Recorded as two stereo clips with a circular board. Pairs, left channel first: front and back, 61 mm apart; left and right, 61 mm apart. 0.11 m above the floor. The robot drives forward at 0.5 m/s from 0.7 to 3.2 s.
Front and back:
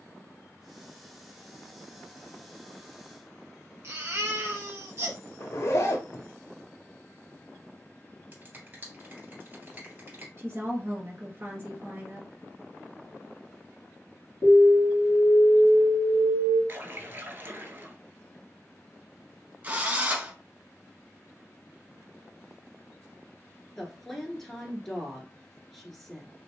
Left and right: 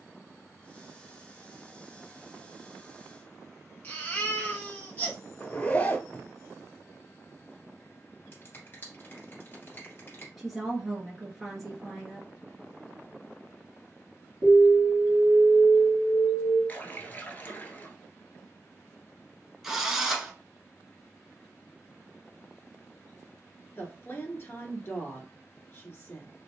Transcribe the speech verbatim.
She's all home, echoed Francie, flying up. The Flynn Time dog, she said.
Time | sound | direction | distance
3.8 | a baby crying | 145° left | 1.6 m
5.4 | a zipper | 30° left | 0.5 m
8.3 | a finger snap | 130° left | 2.5 m
10.4 | a woman speaking | straight behind | 1.7 m
14.4 | an alarm | 135° right | 2.5 m
16.7 | a splash | 140° left | 0.8 m
19.6 | a drill | 165° right | 1.0 m
23.8 | a woman speaking | 80° left | 1.5 m